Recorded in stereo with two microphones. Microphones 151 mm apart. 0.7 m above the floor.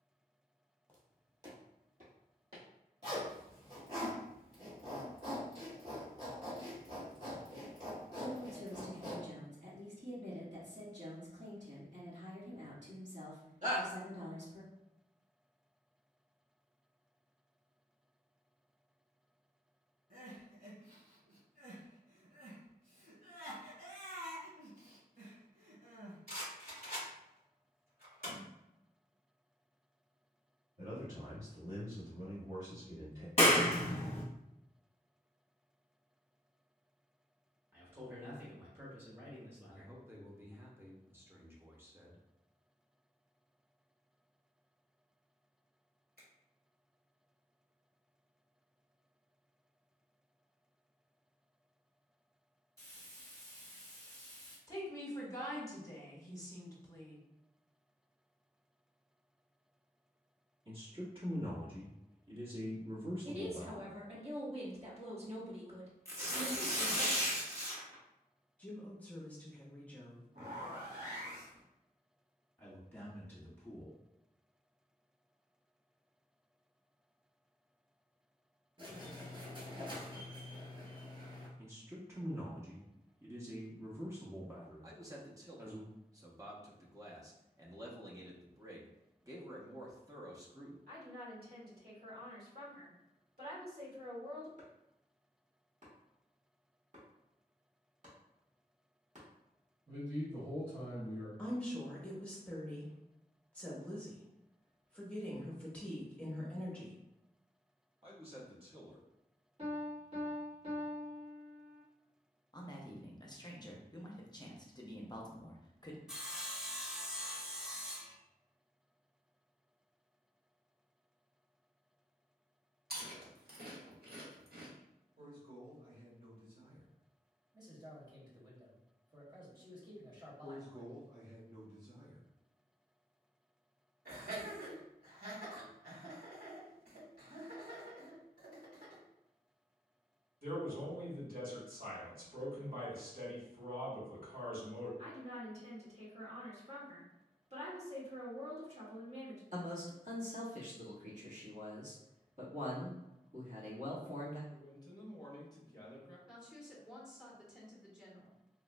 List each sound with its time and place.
0.9 s footsteps: 10° left (ahead or behind), 1.1 m; by 2.6 s 70° right (ahead or behind), 2 m
3.0 s a zipper: 40° right (ahead or behind), 1.7 m
8.2 s a woman speaking: 50° right (ahead or behind), 1.6 m
13.6 s a shout: 50° right (ahead or behind), 1.1 m
20.1 s crying: 65° right (ahead or behind), 1.4 m
26.3 s a rattle: 70° right (ahead or behind), 1.9 m
30.8 s a man speaking: 45° right (ahead or behind), 1.6 m
33.4 s a clap: 40° left (ahead or behind), 0.7 m
37.7 s a man speaking: 15° right (ahead or behind), 1.0 m
39.7 s a man speaking: 15° right (ahead or behind), 0.6 m
46.2 s a finger snap: 80° right, 1.3 m
52.8 s frying: 20° left (ahead or behind), 1.4 m
54.7 s a woman speaking: 20° left (ahead or behind), 1.0 m
60.6 s a man speaking: 35° right (ahead or behind), 1.3 m
63.2 s a woman speaking: 40° right (ahead or behind), 1.1 m
66.0 s tearing paper: 20° right (ahead or behind), 1.1 m
68.6 s a woman speaking: 10° left (ahead or behind), 0.8 m
70.3 s a zipper: 75° right (ahead or behind), 1.6 m
72.6 s a man speaking: 10° left (ahead or behind), 1.4 m
78.8 s a squeak: 30° right (ahead or behind), 0.7 m
81.6 s a man speaking: 15° right (ahead or behind), 0.5 m
84.8 s a man speaking: 20° right (ahead or behind), 0.6 m
90.9 s a woman speaking: 70° right (ahead or behind), 1.8 m
94.6 s chopping: 50° right (ahead or behind), 1.1 m
99.9 s a man speaking: 30° right (ahead or behind), 1.3 m
101.4 s a woman speaking: 10° left (ahead or behind), 1.0 m
108.0 s a man speaking: 35° right (ahead or behind), 1.0 m
109.6 s a piano: 40° right (ahead or behind), 1.3 m
112.5 s a man speaking: 25° left (ahead or behind), 0.5 m
116.1 s sawing: 5° right (ahead or behind), 0.6 m
122.9 s chewing: 75° right (ahead or behind), 1.0 m
125.2 s a man speaking: 60° right (ahead or behind), 1.9 m
127.5 s a man speaking: 25° right (ahead or behind), 1.1 m
130.4 s a man speaking: 25° right (ahead or behind), 0.6 m
134.1 s laughter: 70° right (ahead or behind), 1.7 m
140.4 s a man speaking: 65° right (ahead or behind), 1.5 m
145.0 s a woman speaking: 45° right (ahead or behind), 1.3 m
149.5 s a man speaking: 50° right (ahead or behind), 1.2 m
154.5 s a man speaking: 25° left (ahead or behind), 0.7 m
156.3 s a woman speaking: 5° right (ahead or behind), 0.8 m